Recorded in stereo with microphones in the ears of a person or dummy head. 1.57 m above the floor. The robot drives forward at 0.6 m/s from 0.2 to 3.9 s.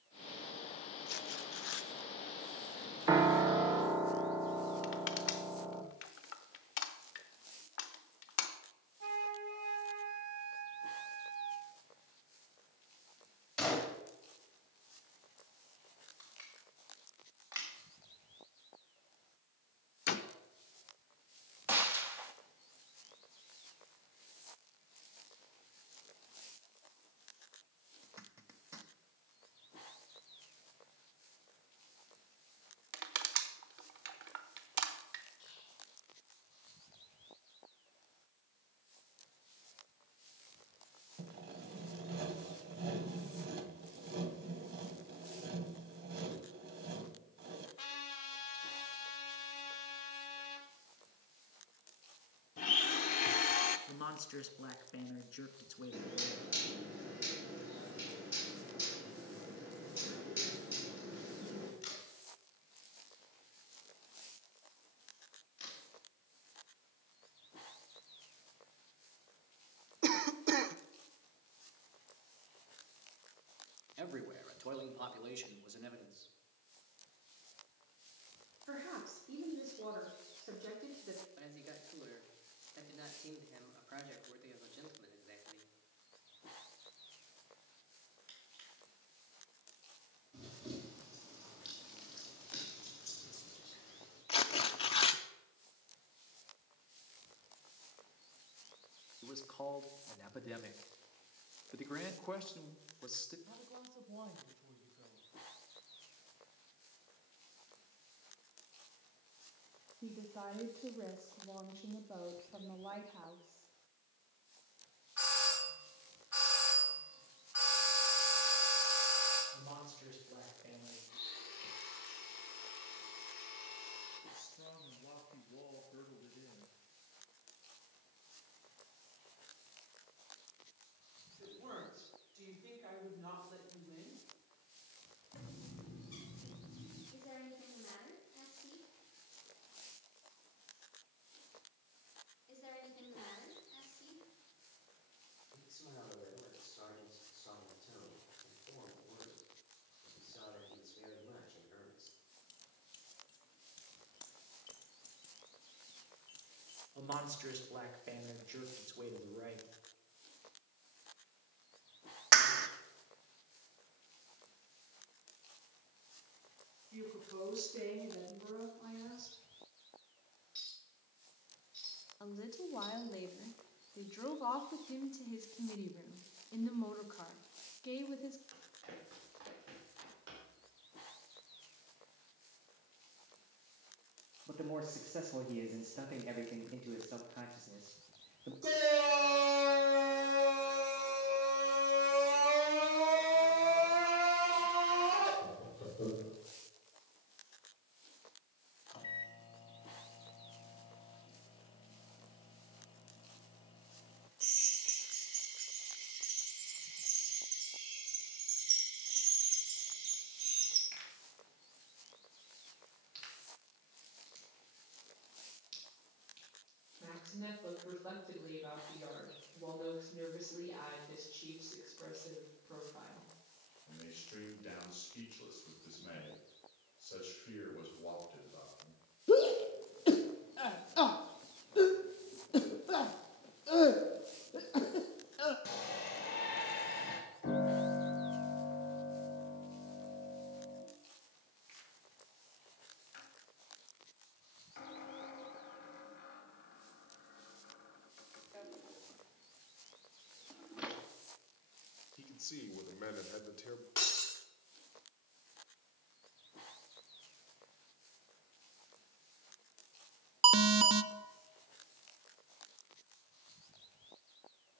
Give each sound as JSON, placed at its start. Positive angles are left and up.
{"t": 1.1, "sound": "tearing paper", "side_deg": 60, "distance_m": 0.7}
{"t": 3.1, "sound": "a piano", "side_deg": -25, "distance_m": 0.9}
{"t": 4.8, "sound": "crushing", "side_deg": 70, "distance_m": 0.8}
{"t": 9.0, "sound": "a flute", "side_deg": -60, "distance_m": 1.2}
{"t": 13.6, "sound": "a gunshot", "side_deg": 5, "distance_m": 2.5}
{"t": 16.2, "sound": "crushing", "side_deg": -20, "distance_m": 3.0}
{"t": 20.1, "sound": "a door slam", "side_deg": 55, "distance_m": 0.8}
{"t": 21.7, "sound": "a gunshot", "side_deg": -5, "distance_m": 0.7}
{"t": 28.0, "sound": "a zipper", "side_deg": -10, "distance_m": 0.9}
{"t": 32.9, "sound": "crushing", "side_deg": -70, "distance_m": 1.2}
{"t": 35.4, "sound": "whispering", "side_deg": 35, "distance_m": 3.5}
{"t": 41.2, "sound": "sawing", "side_deg": -65, "distance_m": 1.2}
{"t": 47.8, "sound": "a trumpet", "side_deg": 35, "distance_m": 2.0}
{"t": 52.6, "sound": "a blender", "side_deg": 50, "distance_m": 0.8}
{"t": 53.9, "sound": "a man speaking", "side_deg": 75, "distance_m": 1.8}
{"t": 55.9, "sound": "knocking", "side_deg": -5, "distance_m": 4.0}
{"t": 61.8, "sound": "a crack", "side_deg": 40, "distance_m": 3.5}
{"t": 65.6, "sound": "a crack", "side_deg": 30, "distance_m": 3.0}
{"t": 70.0, "sound": "a cough", "side_deg": -60, "distance_m": 0.8}
{"t": 74.0, "sound": "a man speaking", "side_deg": -60, "distance_m": 1.5}
{"t": 78.7, "sound": "a woman speaking", "side_deg": -70, "distance_m": 1.9}
{"t": 81.4, "sound": "a man speaking", "side_deg": -55, "distance_m": 2.0}
{"t": 88.3, "sound": "crushing", "side_deg": -50, "distance_m": 4.5}
{"t": 90.3, "sound": "running footsteps", "side_deg": -35, "distance_m": 3.5}
{"t": 94.3, "sound": "tearing paper", "side_deg": 35, "distance_m": 0.6}
{"t": 99.2, "sound": "a man speaking", "side_deg": 5, "distance_m": 1.4}
{"t": 103.5, "sound": "a woman speaking", "side_deg": -85, "distance_m": 1.8}
{"t": 110.0, "sound": "a woman speaking", "side_deg": -10, "distance_m": 1.0}
{"t": 115.2, "sound": "a doorbell", "side_deg": -5, "distance_m": 3.5}
{"t": 119.5, "sound": "a man speaking", "side_deg": -85, "distance_m": 5.0}
{"t": 121.1, "sound": "a blender", "side_deg": 60, "distance_m": 2.0}
{"t": 124.3, "sound": "a man speaking", "side_deg": 85, "distance_m": 1.9}
{"t": 131.3, "sound": "a woman speaking", "side_deg": -55, "distance_m": 7.0}
{"t": 135.3, "sound": "a bird", "side_deg": 55, "distance_m": 4.5}
{"t": 137.1, "sound": "a woman speaking", "side_deg": 35, "distance_m": 3.0}
{"t": 142.5, "sound": "a woman speaking", "side_deg": 30, "distance_m": 4.0}
{"t": 145.5, "sound": "a man speaking", "side_deg": 30, "distance_m": 6.5}
{"t": 152.1, "sound": "keys jangling", "side_deg": 25, "distance_m": 0.8}
{"t": 156.9, "sound": "a man speaking", "side_deg": -60, "distance_m": 2.5}
{"t": 162.3, "sound": "a clap", "side_deg": -55, "distance_m": 0.9}
{"t": 166.9, "sound": "a woman speaking", "side_deg": -80, "distance_m": 4.5}
{"t": 170.6, "sound": "a clink", "side_deg": -25, "distance_m": 4.5}
{"t": 172.2, "sound": "a woman speaking", "side_deg": 20, "distance_m": 1.3}
{"t": 178.5, "sound": "running footsteps", "side_deg": -65, "distance_m": 5.5}
{"t": 184.5, "sound": "a man speaking", "side_deg": -40, "distance_m": 1.4}
{"t": 188.6, "sound": "a shout", "side_deg": -55, "distance_m": 6.5}
{"t": 195.4, "sound": "laughter", "side_deg": 35, "distance_m": 5.5}
{"t": 198.9, "sound": "a microwave", "side_deg": 35, "distance_m": 0.6}
{"t": 204.4, "sound": "a drill", "side_deg": -85, "distance_m": 5.5}
{"t": 210.9, "sound": "a pop", "side_deg": -40, "distance_m": 4.0}
{"t": 217.0, "sound": "a woman speaking", "side_deg": -15, "distance_m": 4.5}
{"t": 223.9, "sound": "a man speaking", "side_deg": 45, "distance_m": 6.0}
{"t": 229.3, "sound": "a shout", "side_deg": 30, "distance_m": 0.6}
{"t": 235.7, "sound": "a shout", "side_deg": 60, "distance_m": 1.6}
{"t": 237.4, "sound": "a piano", "side_deg": 65, "distance_m": 3.0}
{"t": 241.7, "sound": "a pop", "side_deg": -35, "distance_m": 5.0}
{"t": 243.1, "sound": "a squeak", "side_deg": 60, "distance_m": 1.3}
{"t": 248.5, "sound": "a drawer", "side_deg": -5, "distance_m": 1.6}
{"t": 252.2, "sound": "a man speaking", "side_deg": 55, "distance_m": 1.3}
{"t": 254.0, "sound": "breaking glass", "side_deg": 25, "distance_m": 1.8}
{"t": 260.4, "sound": "an alarm", "side_deg": -30, "distance_m": 0.6}